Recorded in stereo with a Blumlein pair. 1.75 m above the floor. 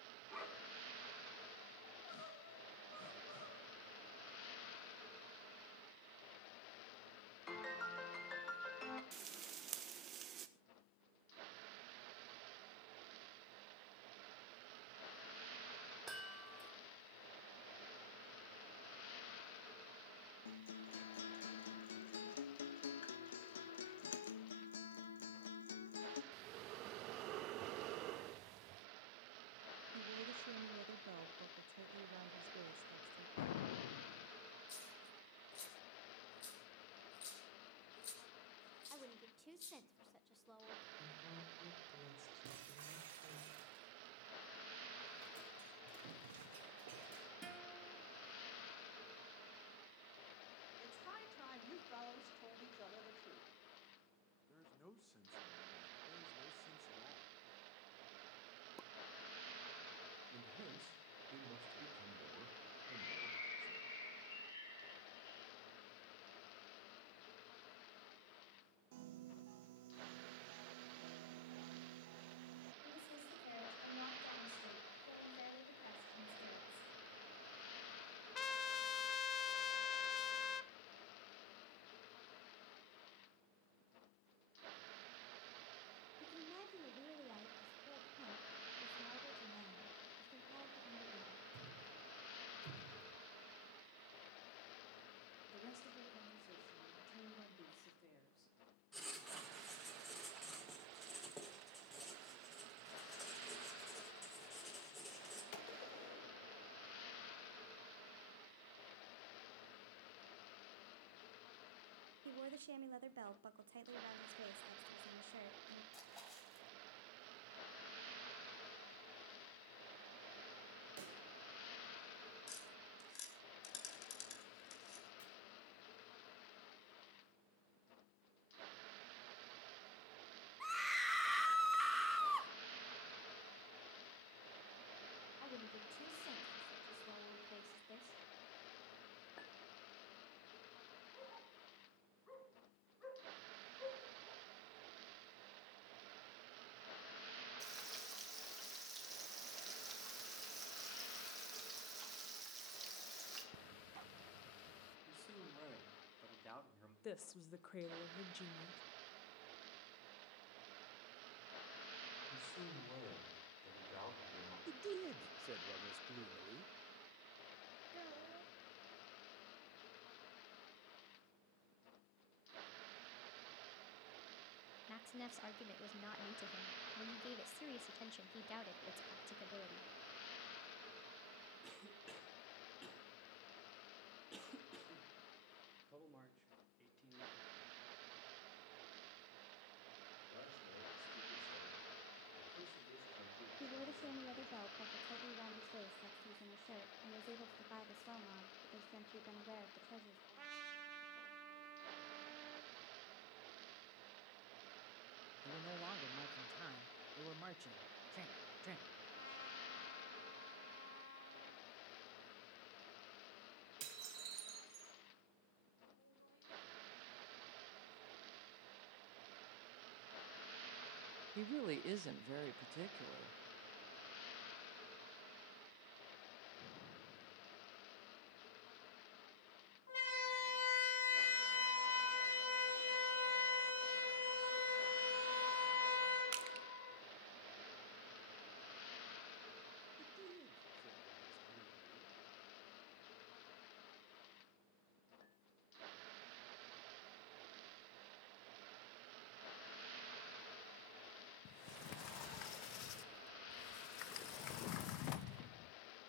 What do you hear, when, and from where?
0.3 s a dog barking: straight ahead, 5.5 m
1.8 s crying: 55° left, 8 m
7.5 s a piano: 15° left, 2.5 m
9.1 s frying: 30° right, 1.5 m
16.1 s a chime: 15° right, 4.5 m
20.4 s a guitar: 65° left, 0.9 m
26.3 s breathing: 35° right, 0.7 m
29.9 s a woman speaking: 60° right, 0.6 m
33.4 s an explosion: 55° left, 0.6 m
34.7 s a dropped coin: 45° left, 6 m
38.9 s a woman speaking: straight ahead, 1.8 m
41.0 s a woman speaking: 30° right, 4.5 m
42.5 s breaking glass: 60° right, 3.5 m
47.4 s a guitar: 10° right, 4.5 m
50.8 s a woman speaking: 30° left, 3.5 m
54.5 s a man speaking: 5° left, 2 m
58.8 s a pop: straight ahead, 0.5 m
60.3 s a man speaking: 40° right, 3 m
62.8 s a bird: 60° left, 4 m
68.9 s a piano: 55° right, 0.6 m
72.8 s a woman speaking: 65° left, 7.5 m
78.3 s a trumpet: 25° left, 0.9 m
86.2 s a woman speaking: 5° right, 2 m
91.5 s a thud: 45° right, 3.5 m
95.5 s a woman speaking: 35° left, 3.5 m
98.9 s writing: 10° left, 5 m
105.5 s a gunshot: 50° left, 2.5 m
112.2 s a woman speaking: 65° right, 1.0 m
115.9 s a splash: 15° left, 8.5 m
121.0 s a pop: 55° right, 2 m
122.5 s tapping: 35° left, 3 m
125.2 s chopping: 60° left, 2.5 m
130.6 s a scream: straight ahead, 2.5 m
135.4 s a woman speaking: 40° left, 3 m
139.4 s a clink: 25° left, 3 m
141.1 s a dog barking: 20° left, 5.5 m
147.6 s frying: 10° right, 4 m
153.5 s ticking: 50° right, 1.2 m
155.1 s a man speaking: 5° left, 3.5 m
157.0 s a woman speaking: 30° left, 1.2 m
162.3 s a man speaking: 40° left, 6 m
164.7 s a man speaking: 25° right, 0.5 m
167.9 s a child speaking: 45° right, 1.5 m
174.9 s a woman speaking: 20° left, 0.8 m
181.6 s a cough: 5° right, 3.5 m
185.9 s a man speaking: 5° left, 4 m
190.3 s a man speaking: 55° left, 9.5 m
193.6 s a woman speaking: 15° left, 1.0 m
200.3 s a trumpet: 30° right, 3 m
205.4 s a man speaking: 20° right, 1.3 m
209.0 s a trumpet: 70° left, 9.5 m
213.8 s dishes clattering: 40° right, 3 m
215.8 s a woman speaking: 65° left, 6 m
221.3 s a woman speaking: 45° right, 0.6 m
226.6 s an explosion: 40° left, 2.0 m
229.9 s a siren: 65° left, 6.5 m
236.3 s crushing: 50° right, 1.2 m
240.0 s a man speaking: 20° right, 3.5 m
245.2 s a clink: 65° left, 5 m
251.4 s a sliding door: 40° left, 1.1 m